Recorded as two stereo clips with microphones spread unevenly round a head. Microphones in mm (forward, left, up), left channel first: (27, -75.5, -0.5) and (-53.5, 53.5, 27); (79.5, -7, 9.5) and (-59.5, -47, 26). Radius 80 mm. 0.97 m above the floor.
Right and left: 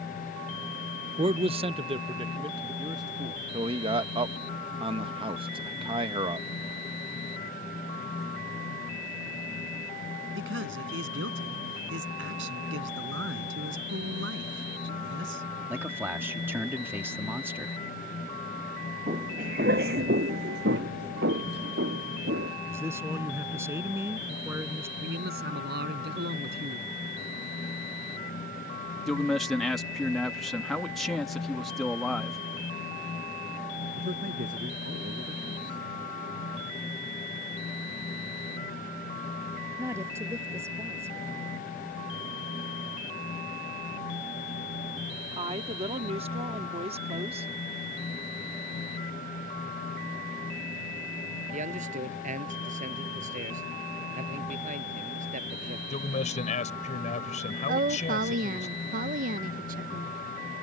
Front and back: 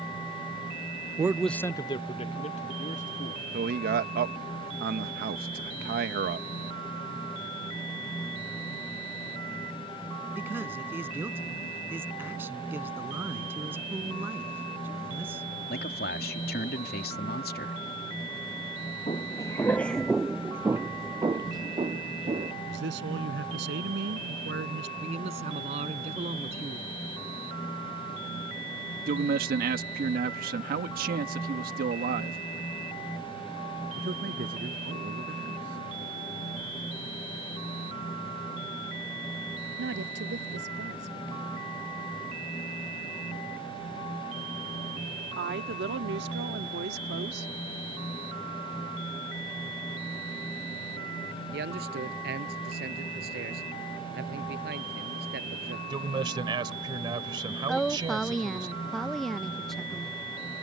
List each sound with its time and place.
1.2 s a man speaking: 145° left; by 3.4 s 50° left
3.5 s a man speaking: straight behind
10.3 s a man speaking: 120° left
15.7 s a man speaking: 40° left
19.1 s footsteps: 80° left; by 22.6 s 140° left
22.7 s a man speaking: 165° right
25.0 s a man speaking: 140° left
29.1 s a man speaking: 145° right
34.0 s a man speaking: 155° left
39.8 s a woman speaking: 165° right
45.3 s a woman speaking: 175° left
51.5 s a man speaking: 165° left
55.9 s a man speaking: 105° right
57.7 s a woman speaking: 95° left